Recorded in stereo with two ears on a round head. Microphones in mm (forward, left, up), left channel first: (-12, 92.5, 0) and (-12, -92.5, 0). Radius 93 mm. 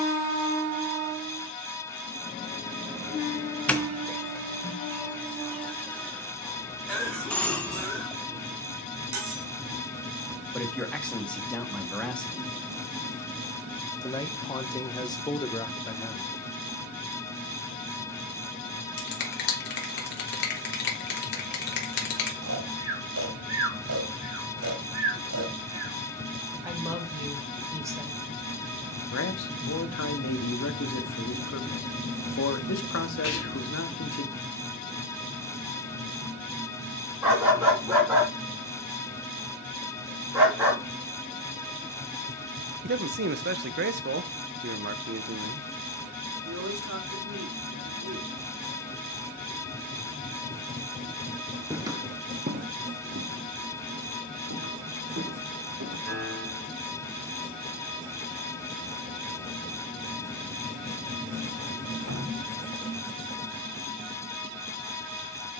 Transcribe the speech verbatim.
But if Your Excellency doubt my veracity... The night haunting has photographed the hand. I love you, he said. Perhaps more time may be requisite for this purpose, for this process was not continued. He doesn't seem especially graceful, he remarked musingly. He always talked with me, not you.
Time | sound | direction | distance
3.7 | a doorbell | 5° left (ahead or behind) | 1.1 m
6.9 | a cough | 5° left (ahead or behind) | 5 m
9.1 | cutlery clinking | 75° right (ahead or behind) | 3 m
10.5 | a man speaking | 5° left (ahead or behind) | 2.5 m
14.0 | a man speaking | 20° left (ahead or behind) | 1.0 m
19.0 | a finger snap | 55° left (ahead or behind) | 3.5 m
22.4 | snoring | 85° right | 3.5 m
26.6 | a woman speaking | 15° right (ahead or behind) | 4.5 m
29.1 | a man speaking | 65° left (ahead or behind) | 1.6 m
33.2 | whispering | 65° left (ahead or behind) | 4.5 m
37.2 | a dog barking | 10° right (ahead or behind) | 5 m
42.8 | a man speaking | 55° right (ahead or behind) | 0.9 m
46.5 | a woman speaking | 85° right | 2.5 m
51.7 | footsteps | 10° right (ahead or behind) | 1.1 m
56.1 | a piano | 40° right (ahead or behind) | 5.5 m
62.1 | dripping | 75° right (ahead or behind) | 2 m